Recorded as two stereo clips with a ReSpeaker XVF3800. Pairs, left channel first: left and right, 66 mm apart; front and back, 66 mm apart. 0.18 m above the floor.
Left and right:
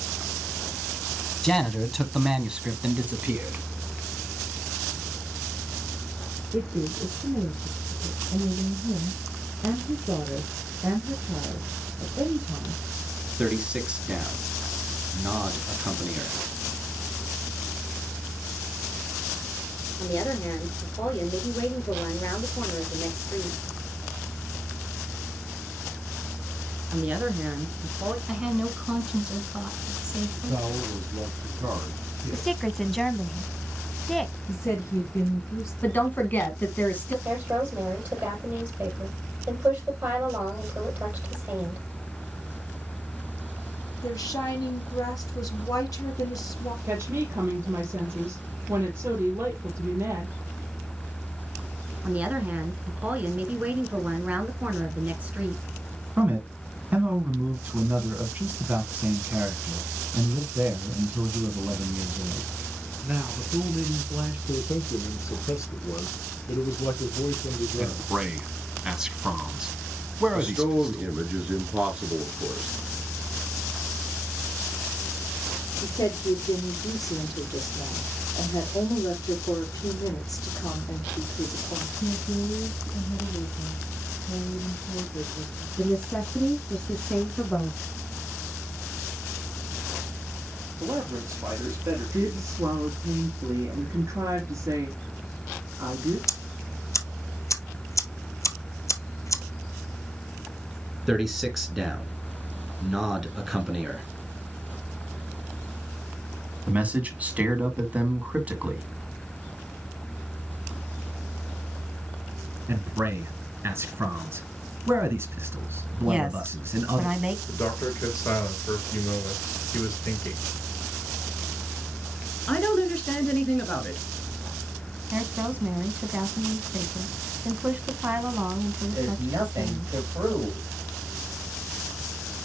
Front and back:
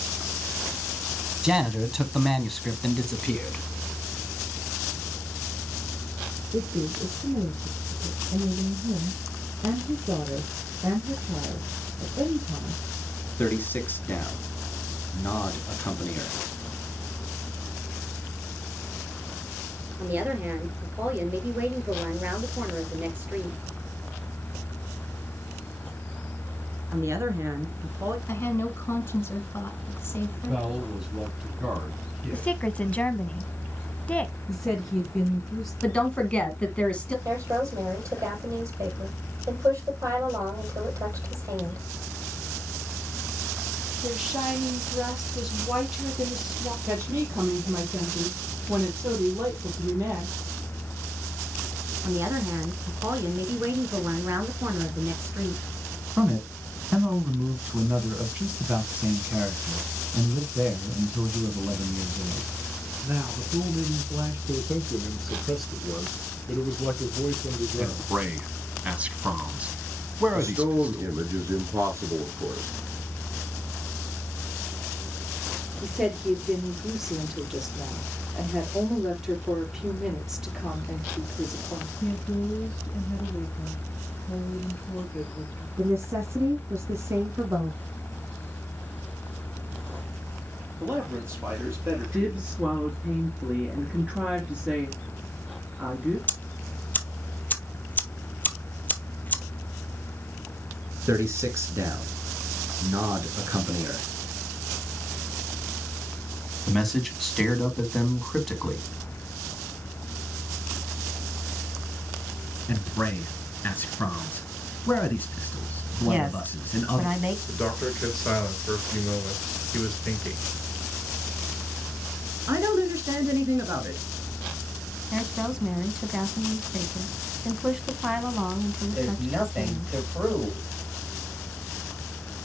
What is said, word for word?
Janitor took the manuscript and disappeared. This is a similar certificate enabling him and his daughter and her child at any time. thirty-six down. Not a companier. On the other hand, Napoleon may be waiting for one round the corner of the next street. On the other hand, Napoleon... I had no conscience or thought of safety. Powell was left to guard. The secret's in Germany. Dick. He said he'd been used. But don't forget that there is still... Nurse Rosemary took out the newspaper and pushed the pile along until it touched his hand. Their shining breast was whiter than the smoke. Catch me coming to my senses when it's so delightful to be next. On the other hand, Napoleon may be waiting for one round the corner of the next street. From it, Hemo removed to another of just about the same character, and lived there until he was eleven years old. Now, the fool made me flash for the thinking, and suppressed it was, but it was like a voice underground. And Bray asked Franz, where are these? A stone image is impossible, of course. He said he had been with Lucy until just now, and had only left her for a few minutes to come and keep his appointment. He had moved and had awakened, cold and tortured with her. The necessity was the same for both. The labyrinth spider's better. Bibbs swallowed painfully and contrived to say, I do. thirty-six down. Nod accompanier. The message stared up at them cryptically. And Bray asked Franz, where are these pistols, blunderbusses, yes. and other... Can I make... The doctor kept silent for a few moments. He was thinking. I don't understand anything about it. Nurse Rosemary took out the newspaper and pushed the pile along until it touched his hand. There's nothing to prove.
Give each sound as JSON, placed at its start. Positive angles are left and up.
{"t": 1.4, "sound": "a man speaking", "azimuth_deg": 140, "distance_m": 1.0}
{"t": 6.5, "sound": "a woman speaking", "azimuth_deg": -155, "distance_m": 2.5}
{"t": 13.4, "sound": "a man speaking", "azimuth_deg": -30, "distance_m": 1.3}
{"t": 20.0, "sound": "a woman speaking", "azimuth_deg": 120, "distance_m": 3.5}
{"t": 26.9, "sound": "a woman speaking", "azimuth_deg": -155, "distance_m": 2.5}
{"t": 28.3, "sound": "a woman speaking", "azimuth_deg": -15, "distance_m": 1.8}
{"t": 30.5, "sound": "a man speaking", "azimuth_deg": -105, "distance_m": 4.0}
{"t": 32.3, "sound": "a woman speaking", "azimuth_deg": 10, "distance_m": 1.0}
{"t": 34.5, "sound": "a woman speaking", "azimuth_deg": 80, "distance_m": 2.0}
{"t": 35.8, "sound": "a woman speaking", "azimuth_deg": 55, "distance_m": 1.5}
{"t": 37.2, "sound": "a woman speaking", "azimuth_deg": -150, "distance_m": 5.5}
{"t": 44.0, "sound": "a woman speaking", "azimuth_deg": 95, "distance_m": 4.0}
{"t": 46.8, "sound": "a woman speaking", "azimuth_deg": -140, "distance_m": 4.5}
{"t": 52.0, "sound": "a woman speaking", "azimuth_deg": -150, "distance_m": 2.0}
{"t": 56.2, "sound": "a man speaking", "azimuth_deg": -135, "distance_m": 1.5}
{"t": 63.0, "sound": "a man speaking", "azimuth_deg": -155, "distance_m": 1.7}
{"t": 64.5, "sound": "a man speaking", "azimuth_deg": 90, "distance_m": 1.9}
{"t": 67.8, "sound": "a man speaking", "azimuth_deg": -155, "distance_m": 1.1}
{"t": 70.3, "sound": "a man speaking", "azimuth_deg": -160, "distance_m": 2.0}
{"t": 75.8, "sound": "a woman speaking", "azimuth_deg": 95, "distance_m": 4.5}
{"t": 82.0, "sound": "a woman speaking", "azimuth_deg": 70, "distance_m": 3.5}
{"t": 85.8, "sound": "a woman speaking", "azimuth_deg": 160, "distance_m": 1.7}
{"t": 90.8, "sound": "a man speaking", "azimuth_deg": -130, "distance_m": 4.5}
{"t": 92.1, "sound": "a woman speaking", "azimuth_deg": -110, "distance_m": 2.5}
{"t": 96.3, "sound": "ticking", "azimuth_deg": 55, "distance_m": 0.8}
{"t": 101.1, "sound": "a man speaking", "azimuth_deg": -175, "distance_m": 2.0}
{"t": 106.7, "sound": "a man speaking", "azimuth_deg": -85, "distance_m": 1.8}
{"t": 112.7, "sound": "a man speaking", "azimuth_deg": -55, "distance_m": 1.7}
{"t": 116.1, "sound": "a woman speaking", "azimuth_deg": -140, "distance_m": 1.1}
{"t": 117.5, "sound": "a man speaking", "azimuth_deg": 75, "distance_m": 3.0}
{"t": 122.5, "sound": "a woman speaking", "azimuth_deg": 155, "distance_m": 2.5}
{"t": 125.1, "sound": "a woman speaking", "azimuth_deg": -110, "distance_m": 1.3}
{"t": 128.9, "sound": "a man speaking", "azimuth_deg": -110, "distance_m": 4.5}